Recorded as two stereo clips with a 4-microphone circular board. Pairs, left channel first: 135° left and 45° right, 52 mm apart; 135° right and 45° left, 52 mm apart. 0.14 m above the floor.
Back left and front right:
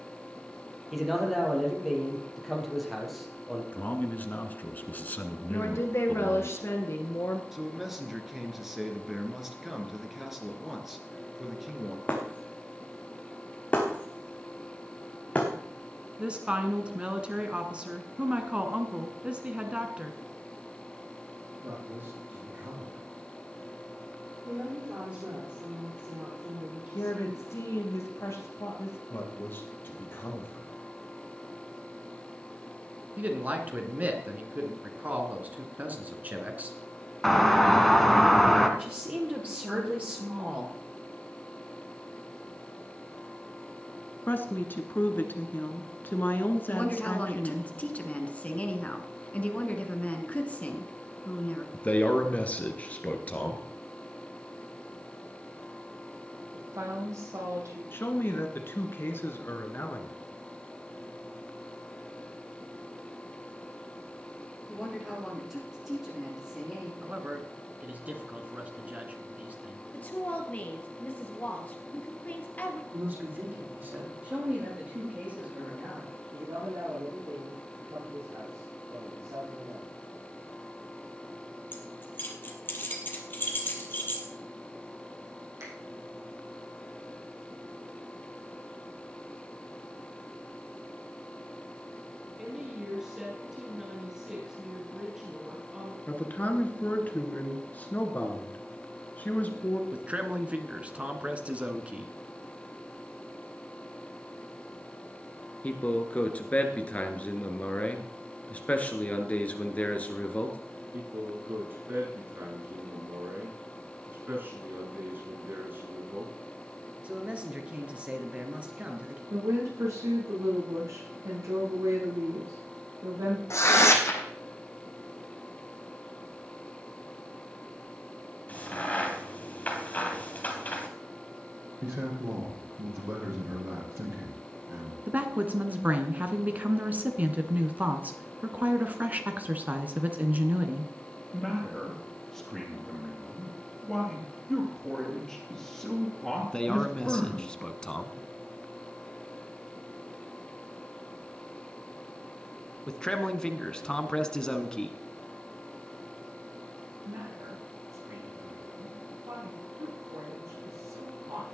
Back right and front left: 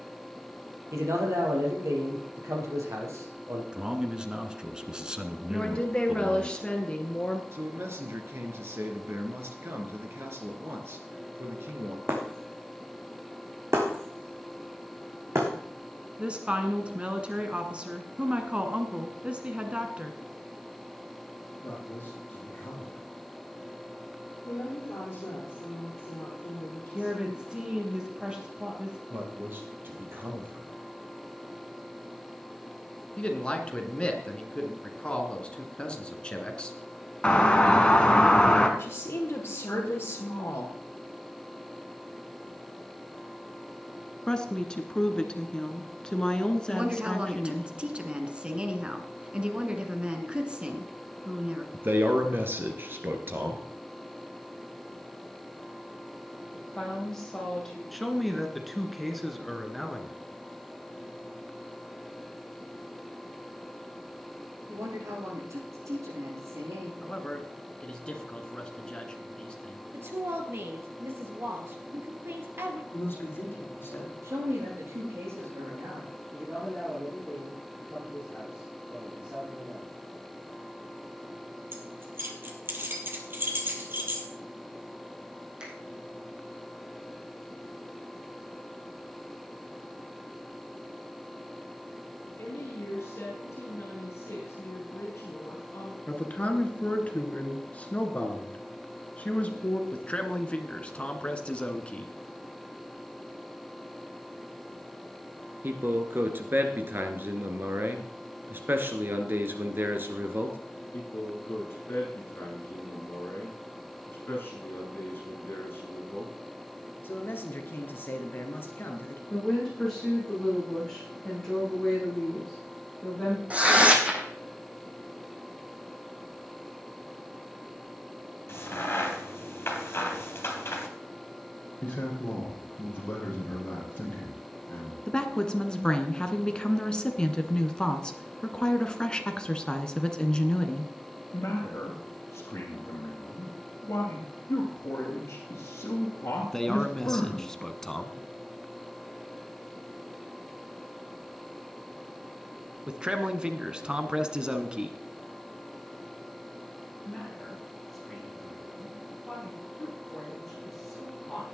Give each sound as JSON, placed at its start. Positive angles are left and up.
{"t": 0.9, "sound": "a man speaking", "azimuth_deg": 45, "distance_m": 3.5}
{"t": 3.7, "sound": "a man speaking", "azimuth_deg": 110, "distance_m": 1.3}
{"t": 5.5, "sound": "a woman speaking", "azimuth_deg": 155, "distance_m": 2.0}
{"t": 7.5, "sound": "a man speaking", "azimuth_deg": 35, "distance_m": 2.5}
{"t": 12.1, "sound": "breaking glass", "azimuth_deg": 75, "distance_m": 3.5}
{"t": 16.2, "sound": "a woman speaking", "azimuth_deg": 0, "distance_m": 1.4}
{"t": 21.6, "sound": "a man speaking", "azimuth_deg": -90, "distance_m": 6.0}
{"t": 24.4, "sound": "a woman speaking", "azimuth_deg": -105, "distance_m": 4.5}
{"t": 26.9, "sound": "a woman speaking", "azimuth_deg": 115, "distance_m": 4.5}
{"t": 29.1, "sound": "a man speaking", "azimuth_deg": 90, "distance_m": 4.0}
{"t": 33.2, "sound": "a man speaking", "azimuth_deg": -80, "distance_m": 2.0}
{"t": 37.2, "sound": "a doorbell", "azimuth_deg": -135, "distance_m": 1.8}
{"t": 38.8, "sound": "a woman speaking", "azimuth_deg": -105, "distance_m": 3.0}
{"t": 44.3, "sound": "a woman speaking", "azimuth_deg": 160, "distance_m": 1.5}
{"t": 46.7, "sound": "a woman speaking", "azimuth_deg": 100, "distance_m": 1.7}
{"t": 51.7, "sound": "a man speaking", "azimuth_deg": 80, "distance_m": 2.0}
{"t": 56.5, "sound": "a woman speaking", "azimuth_deg": -55, "distance_m": 5.0}
{"t": 57.9, "sound": "a man speaking", "azimuth_deg": 135, "distance_m": 1.6}
{"t": 64.7, "sound": "a woman speaking", "azimuth_deg": 40, "distance_m": 7.5}
{"t": 67.0, "sound": "a man speaking", "azimuth_deg": -75, "distance_m": 1.7}
{"t": 69.9, "sound": "a woman speaking", "azimuth_deg": 80, "distance_m": 2.5}
{"t": 72.9, "sound": "a man speaking", "azimuth_deg": -90, "distance_m": 6.0}
{"t": 74.2, "sound": "a man speaking", "azimuth_deg": 20, "distance_m": 7.0}
{"t": 76.3, "sound": "a man speaking", "azimuth_deg": -30, "distance_m": 7.5}
{"t": 81.7, "sound": "keys jangling", "azimuth_deg": 85, "distance_m": 2.5}
{"t": 85.6, "sound": "a finger snap", "azimuth_deg": -30, "distance_m": 5.0}
{"t": 92.4, "sound": "a woman speaking", "azimuth_deg": -120, "distance_m": 4.0}
{"t": 96.1, "sound": "a man speaking", "azimuth_deg": 175, "distance_m": 2.0}
{"t": 99.9, "sound": "a man speaking", "azimuth_deg": -90, "distance_m": 1.3}
{"t": 105.6, "sound": "a man speaking", "azimuth_deg": 80, "distance_m": 2.0}
{"t": 110.9, "sound": "a man speaking", "azimuth_deg": -90, "distance_m": 9.5}
{"t": 117.0, "sound": "a man speaking", "azimuth_deg": -105, "distance_m": 2.5}
{"t": 119.3, "sound": "a woman speaking", "azimuth_deg": -55, "distance_m": 9.0}
{"t": 123.5, "sound": "tearing paper", "azimuth_deg": 110, "distance_m": 2.5}
{"t": 128.5, "sound": "a crack", "azimuth_deg": -170, "distance_m": 2.5}
{"t": 131.8, "sound": "a man speaking", "azimuth_deg": -75, "distance_m": 5.0}
{"t": 135.1, "sound": "a woman speaking", "azimuth_deg": -75, "distance_m": 1.4}
{"t": 141.3, "sound": "a man speaking", "azimuth_deg": -135, "distance_m": 2.5}
{"t": 146.4, "sound": "a man speaking", "azimuth_deg": 165, "distance_m": 1.0}
{"t": 152.9, "sound": "a man speaking", "azimuth_deg": 85, "distance_m": 1.2}
{"t": 157.1, "sound": "a man speaking", "azimuth_deg": -50, "distance_m": 7.5}